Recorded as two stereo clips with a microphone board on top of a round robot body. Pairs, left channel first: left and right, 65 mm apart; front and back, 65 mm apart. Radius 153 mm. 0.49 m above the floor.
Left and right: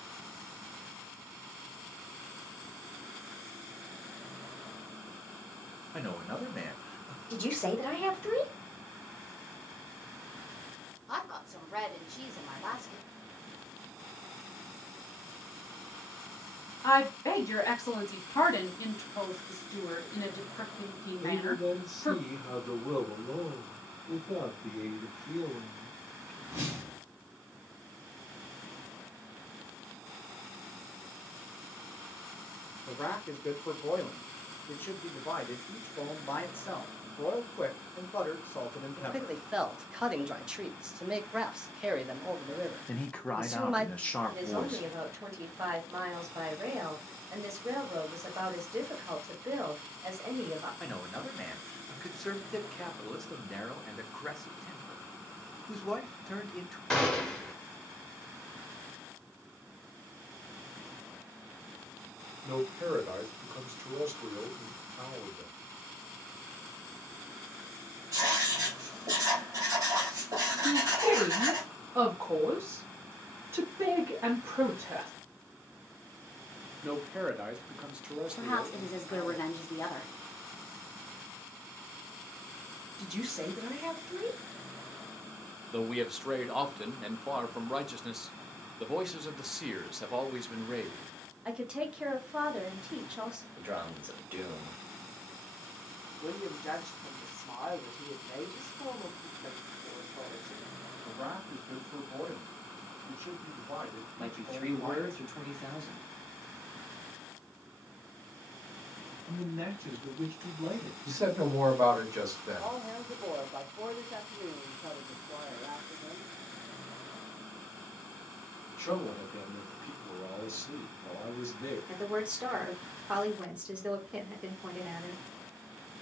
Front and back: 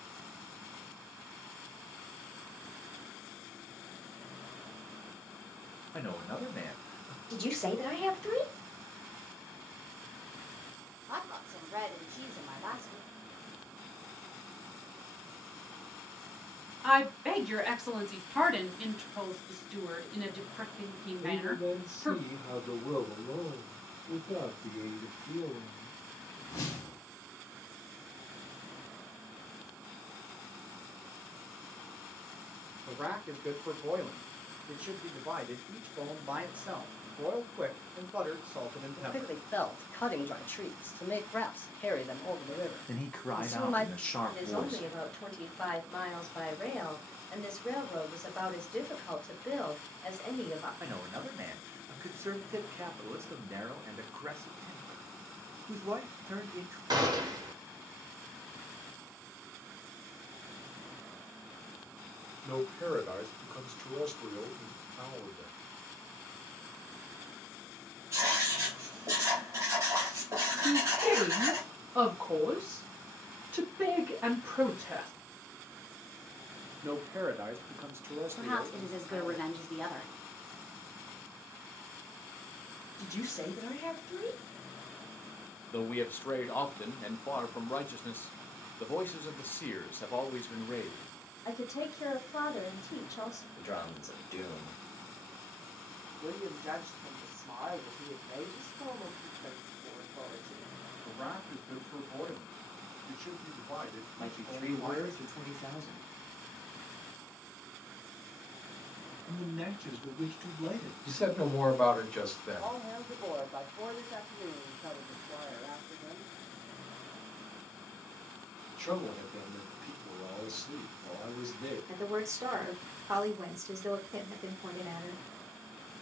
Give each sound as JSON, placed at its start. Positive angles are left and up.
{"t": 5.9, "sound": "a man speaking", "azimuth_deg": 5, "distance_m": 0.7}
{"t": 7.3, "sound": "a woman speaking", "azimuth_deg": 60, "distance_m": 1.3}
{"t": 11.1, "sound": "a woman speaking", "azimuth_deg": 180, "distance_m": 1.1}
{"t": 16.8, "sound": "a woman speaking", "azimuth_deg": 95, "distance_m": 1.0}
{"t": 21.2, "sound": "a man speaking", "azimuth_deg": 0, "distance_m": 1.8}
{"t": 26.5, "sound": "a whoosh", "azimuth_deg": -35, "distance_m": 0.6}
{"t": 32.9, "sound": "a man speaking", "azimuth_deg": 120, "distance_m": 0.8}
{"t": 39.0, "sound": "a man speaking", "azimuth_deg": -25, "distance_m": 0.7}
{"t": 42.9, "sound": "a man speaking", "azimuth_deg": 45, "distance_m": 0.6}
{"t": 44.3, "sound": "a woman speaking", "azimuth_deg": -75, "distance_m": 1.3}
{"t": 50.8, "sound": "a man speaking", "azimuth_deg": 175, "distance_m": 0.8}
{"t": 56.9, "sound": "a gunshot", "azimuth_deg": 170, "distance_m": 0.7}
{"t": 62.4, "sound": "a man speaking", "azimuth_deg": -75, "distance_m": 1.4}
{"t": 68.1, "sound": "writing", "azimuth_deg": -135, "distance_m": 0.6}
{"t": 70.6, "sound": "a woman speaking", "azimuth_deg": -120, "distance_m": 0.9}
{"t": 76.8, "sound": "a man speaking", "azimuth_deg": -155, "distance_m": 0.8}
{"t": 78.4, "sound": "a woman speaking", "azimuth_deg": 70, "distance_m": 0.7}
{"t": 83.0, "sound": "a woman speaking", "azimuth_deg": -10, "distance_m": 1.8}
{"t": 85.7, "sound": "a man speaking", "azimuth_deg": -10, "distance_m": 0.7}
{"t": 91.5, "sound": "a woman speaking", "azimuth_deg": -15, "distance_m": 1.0}
{"t": 93.6, "sound": "a man speaking", "azimuth_deg": -30, "distance_m": 1.1}
{"t": 96.2, "sound": "a woman speaking", "azimuth_deg": 165, "distance_m": 1.3}
{"t": 101.0, "sound": "a man speaking", "azimuth_deg": -80, "distance_m": 1.6}
{"t": 104.2, "sound": "a man speaking", "azimuth_deg": 20, "distance_m": 1.7}
{"t": 109.3, "sound": "a man speaking", "azimuth_deg": -115, "distance_m": 1.6}
{"t": 111.0, "sound": "a man speaking", "azimuth_deg": -75, "distance_m": 1.1}
{"t": 112.6, "sound": "a man speaking", "azimuth_deg": -115, "distance_m": 1.1}
{"t": 118.7, "sound": "a man speaking", "azimuth_deg": 65, "distance_m": 1.6}
{"t": 121.9, "sound": "a woman speaking", "azimuth_deg": -155, "distance_m": 1.1}